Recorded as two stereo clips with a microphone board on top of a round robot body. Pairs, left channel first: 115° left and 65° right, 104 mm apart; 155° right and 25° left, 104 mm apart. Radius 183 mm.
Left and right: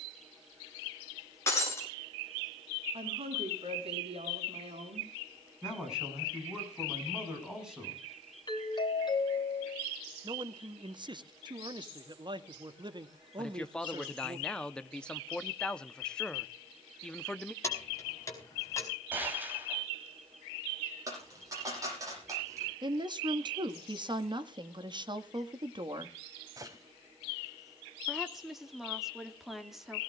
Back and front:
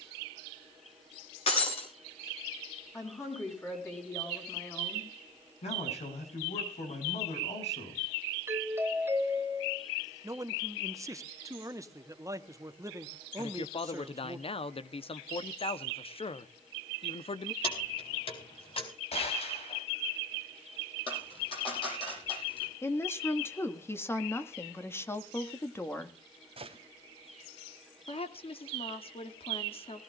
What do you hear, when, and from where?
1.5 s breaking glass: 175° left, 6 m
2.9 s a woman speaking: 95° right, 6.5 m
5.6 s a man speaking: 150° right, 8.5 m
8.5 s a doorbell: 85° left, 2.5 m
10.2 s a man speaking: 30° right, 1.4 m
13.4 s a man speaking: 165° right, 1.1 m
17.6 s keys jangling: 175° left, 4.5 m
19.1 s a gunshot: 140° right, 4 m
21.1 s a dropped coin: 125° right, 9.5 m
22.8 s a woman speaking: 95° right, 1.9 m
26.6 s a gunshot: 10° right, 0.9 m
28.1 s a woman speaking: 155° right, 2.5 m